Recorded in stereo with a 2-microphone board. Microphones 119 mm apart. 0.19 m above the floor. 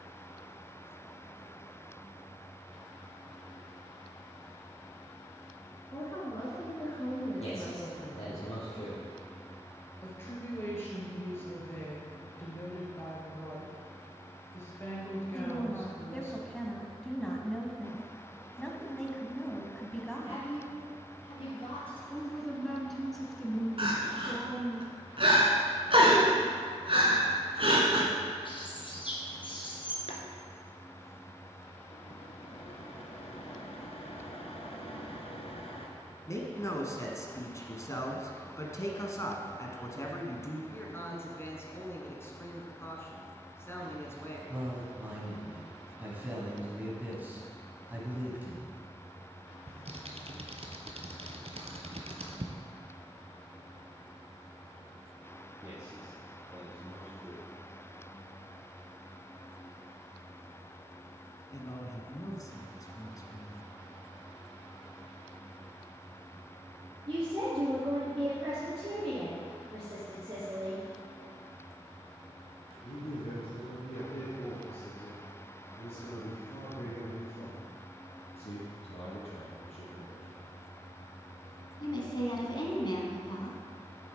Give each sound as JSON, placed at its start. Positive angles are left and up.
{"t": 5.9, "sound": "a woman speaking", "side_deg": 30, "distance_m": 2.5}
{"t": 7.4, "sound": "a man speaking", "side_deg": 65, "distance_m": 3.5}
{"t": 10.0, "sound": "a woman speaking", "side_deg": 20, "distance_m": 3.0}
{"t": 15.3, "sound": "a woman speaking", "side_deg": 5, "distance_m": 1.0}
{"t": 20.2, "sound": "a woman speaking", "side_deg": 50, "distance_m": 4.0}
{"t": 22.1, "sound": "a woman speaking", "side_deg": 0, "distance_m": 2.0}
{"t": 23.8, "sound": "crying", "side_deg": -55, "distance_m": 1.7}
{"t": 28.4, "sound": "a bird", "side_deg": 45, "distance_m": 2.5}
{"t": 30.1, "sound": "boiling", "side_deg": 65, "distance_m": 1.4}
{"t": 36.3, "sound": "a man speaking", "side_deg": 30, "distance_m": 1.4}
{"t": 40.7, "sound": "a man speaking", "side_deg": 20, "distance_m": 1.8}
{"t": 44.5, "sound": "a man speaking", "side_deg": -15, "distance_m": 1.6}
{"t": 49.7, "sound": "typing on a keyboard", "side_deg": -65, "distance_m": 1.0}
{"t": 55.6, "sound": "a man speaking", "side_deg": -30, "distance_m": 2.5}
{"t": 61.5, "sound": "a man speaking", "side_deg": 30, "distance_m": 1.4}
{"t": 67.1, "sound": "a woman speaking", "side_deg": -30, "distance_m": 3.0}
{"t": 72.8, "sound": "a man speaking", "side_deg": 60, "distance_m": 3.0}
{"t": 78.4, "sound": "a man speaking", "side_deg": 65, "distance_m": 3.0}
{"t": 81.8, "sound": "a woman speaking", "side_deg": 40, "distance_m": 1.8}